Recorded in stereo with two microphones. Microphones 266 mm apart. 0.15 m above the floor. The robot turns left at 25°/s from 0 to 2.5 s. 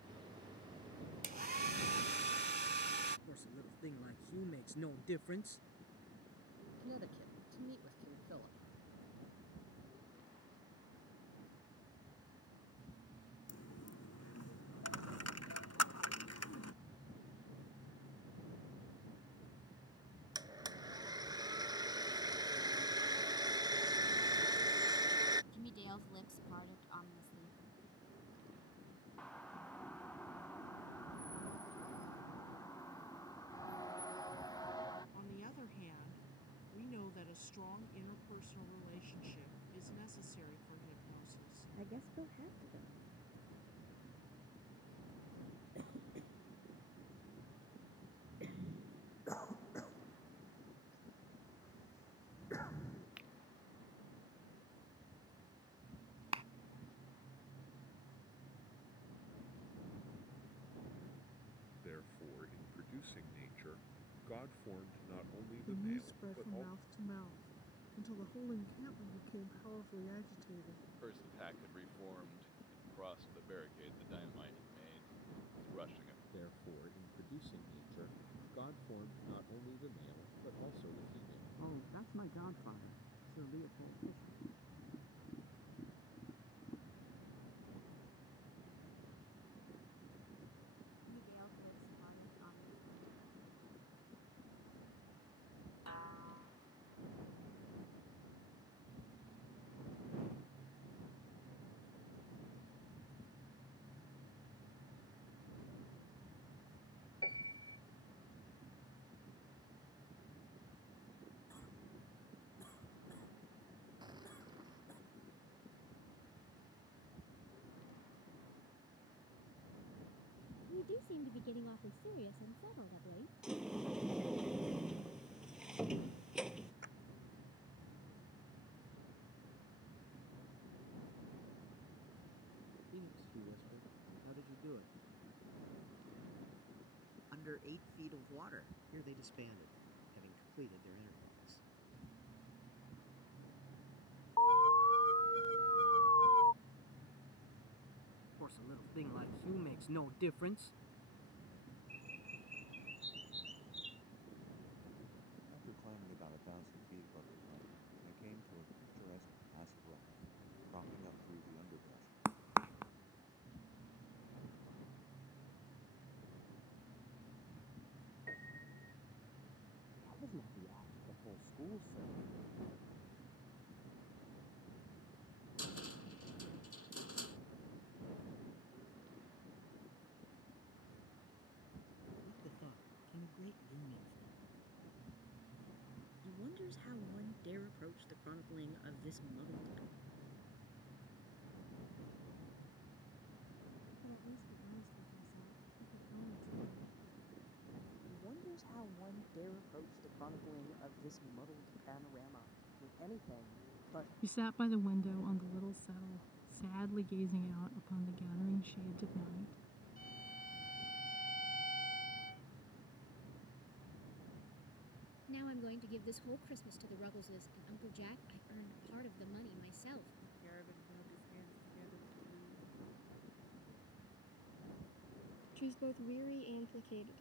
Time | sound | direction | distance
1.2 | a hair dryer | 55° right | ?
3.3 | a man speaking | 55° left (ahead or behind) | ?
6.8 | a man speaking | 55° right (ahead or behind) | ?
13.5 | a dropped coin | 65° left (ahead or behind) | ?
20.4 | a blender | 15° right (ahead or behind) | ?
25.5 | a woman speaking | 20° left (ahead or behind) | ?
29.2 | a siren | 5° left (ahead or behind) | ?
35.1 | a woman speaking | 30° left (ahead or behind) | ?
41.8 | a woman speaking | 35° right (ahead or behind) | ?
45.8 | a cough | 50° right (ahead or behind) | ?
49.3 | a cough | 10° left (ahead or behind) | ?
53.2 | a finger snap | 5° right (ahead or behind) | ?
56.3 | a clap | 25° right (ahead or behind) | ?
61.8 | a man speaking | 5° left (ahead or behind) | ?
65.7 | a woman speaking | 15° left (ahead or behind) | ?
71.0 | a man speaking | 5° right (ahead or behind) | ?
76.3 | a man speaking | 45° left (ahead or behind) | ?
81.6 | a man speaking | 80° left | ?
84.0 | tapping | 20° left (ahead or behind) | ?
91.0 | a woman speaking | 85° left | ?
95.9 | a snare drum | 75° left (ahead or behind) | ?
107.2 | a piano | 20° left (ahead or behind) | ?
111.5 | a cough | 10° left (ahead or behind) | ?
114.0 | an explosion | 15° right (ahead or behind) | ?
120.7 | a woman speaking | 70° left (ahead or behind) | ?
123.4 | a sliding door | 5° right (ahead or behind) | ?
126.8 | a clap | 45° right (ahead or behind) | ?
132.9 | a man speaking | 75° right (ahead or behind) | ?
137.3 | a man speaking | 10° right (ahead or behind) | ?
138.9 | a man speaking | 65° right (ahead or behind) | ?
144.4 | an alarm | 20° left (ahead or behind) | ?
148.4 | a man speaking | 85° left | ?
151.9 | a bird | 25° right (ahead or behind) | ?
155.5 | a man speaking | 25° right (ahead or behind) | ?
162.2 | a crack | 10° right (ahead or behind) | ?
168.3 | a piano | 35° right (ahead or behind) | ?
170.0 | a woman speaking | 5° left (ahead or behind) | ?
175.6 | a cupboard door | 60° left (ahead or behind) | ?
182.2 | a man speaking | 55° left (ahead or behind) | ?
186.2 | a woman speaking | 50° right (ahead or behind) | ?
193.9 | a woman speaking | 80° left | ?
198.1 | a woman speaking | 15° left (ahead or behind) | ?
204.2 | a woman speaking | 5° left (ahead or behind) | ?
210.0 | a violin | 30° left (ahead or behind) | ?
215.3 | a woman speaking | 65° left (ahead or behind) | ?
220.4 | a woman speaking | 45° left (ahead or behind) | ?
225.6 | a woman speaking | 60° left (ahead or behind) | ?